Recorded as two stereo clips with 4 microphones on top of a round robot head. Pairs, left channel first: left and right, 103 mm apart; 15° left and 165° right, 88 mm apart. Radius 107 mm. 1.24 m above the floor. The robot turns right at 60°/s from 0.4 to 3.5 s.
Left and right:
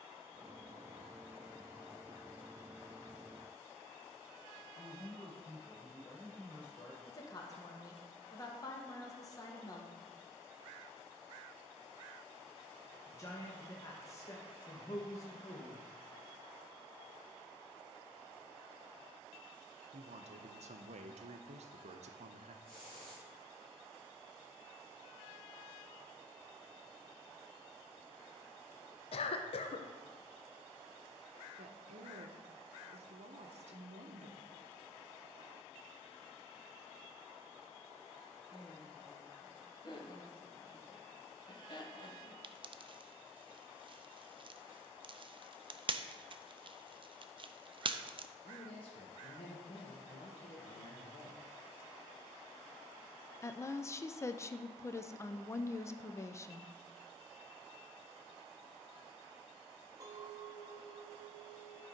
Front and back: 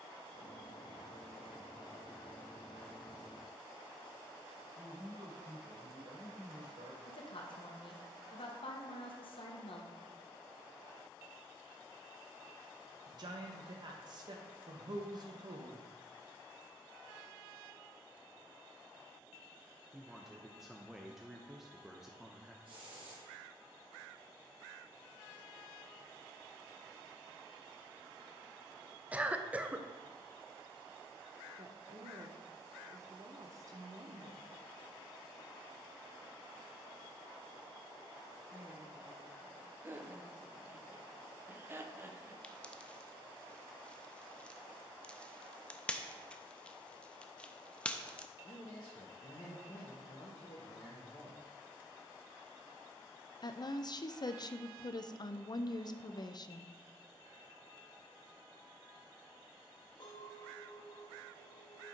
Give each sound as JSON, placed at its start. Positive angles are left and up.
{"t": 4.8, "sound": "a man speaking", "azimuth_deg": 165, "distance_m": 4.0}
{"t": 7.0, "sound": "a woman speaking", "azimuth_deg": 35, "distance_m": 1.3}
{"t": 13.1, "sound": "a man speaking", "azimuth_deg": 155, "distance_m": 1.1}
{"t": 19.9, "sound": "a man speaking", "azimuth_deg": -80, "distance_m": 0.6}
{"t": 22.6, "sound": "a hiss", "azimuth_deg": 170, "distance_m": 3.0}
{"t": 29.1, "sound": "a cough", "azimuth_deg": 120, "distance_m": 0.8}
{"t": 31.6, "sound": "a woman speaking", "azimuth_deg": -110, "distance_m": 0.8}
{"t": 38.5, "sound": "laughter", "azimuth_deg": 130, "distance_m": 1.2}
{"t": 42.4, "sound": "a pop", "azimuth_deg": -60, "distance_m": 0.5}
{"t": 48.5, "sound": "a man speaking", "azimuth_deg": 60, "distance_m": 1.2}
{"t": 53.4, "sound": "a woman speaking", "azimuth_deg": 35, "distance_m": 0.5}
{"t": 60.0, "sound": "a clink", "azimuth_deg": -30, "distance_m": 1.3}